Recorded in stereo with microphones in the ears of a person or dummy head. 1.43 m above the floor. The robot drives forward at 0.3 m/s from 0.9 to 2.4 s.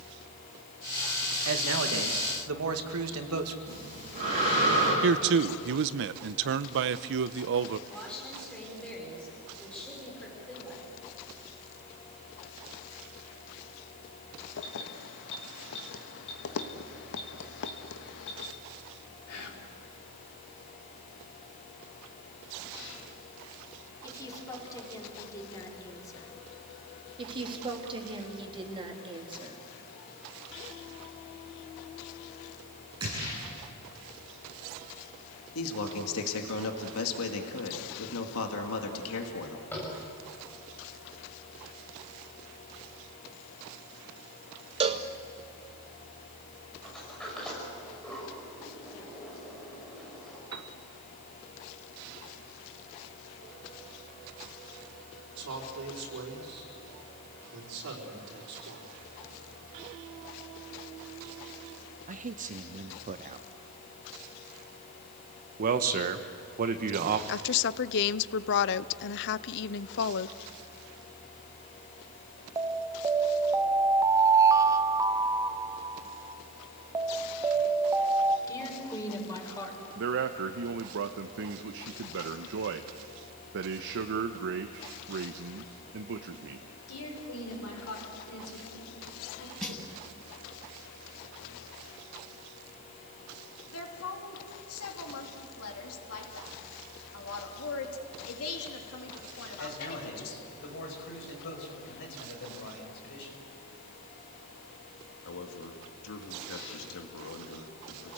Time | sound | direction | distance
1.4 | a man speaking | 75° right (ahead or behind) | 2 m
3.6 | breathing | 45° right (ahead or behind) | 9.5 m
5.0 | a man speaking | 65° right (ahead or behind) | 0.8 m
7.9 | a woman speaking | 5° left (ahead or behind) | 5 m
14.6 | keys jangling | 65° left (ahead or behind) | 1.3 m
19.3 | whispering | 85° left | 3.5 m
24.0 | a woman speaking | 20° left (ahead or behind) | 4 m
27.2 | a woman speaking | 25° right (ahead or behind) | 3 m
33.0 | a gunshot | 25° right (ahead or behind) | 9.5 m
35.5 | a man speaking | 80° left | 2 m
39.7 | tapping | 10° left (ahead or behind) | 7.5 m
44.8 | a cowbell | 30° right (ahead or behind) | 0.8 m
46.8 | a sliding door | 5° left (ahead or behind) | 6 m
50.5 | a piano | 75° right (ahead or behind) | 1.5 m
55.4 | a man speaking | 80° right | 4.5 m
62.1 | a man speaking | 35° right (ahead or behind) | 0.7 m
65.6 | a man speaking | 45° right (ahead or behind) | 1.2 m
67.3 | a woman speaking | 60° left (ahead or behind) | 0.7 m
72.5 | an alarm | 20° right (ahead or behind) | 1.0 m
78.5 | a woman speaking | 20° left (ahead or behind) | 4.5 m
80.0 | a man speaking | 70° right (ahead or behind) | 1.0 m
86.9 | a woman speaking | 75° left (ahead or behind) | 6.5 m
89.6 | a snare drum | 5° left (ahead or behind) | 5.5 m
93.7 | a woman speaking | 80° left | 3.5 m
99.6 | a man speaking | 55° left (ahead or behind) | 5.5 m
105.2 | a man speaking | 75° left (ahead or behind) | 2.5 m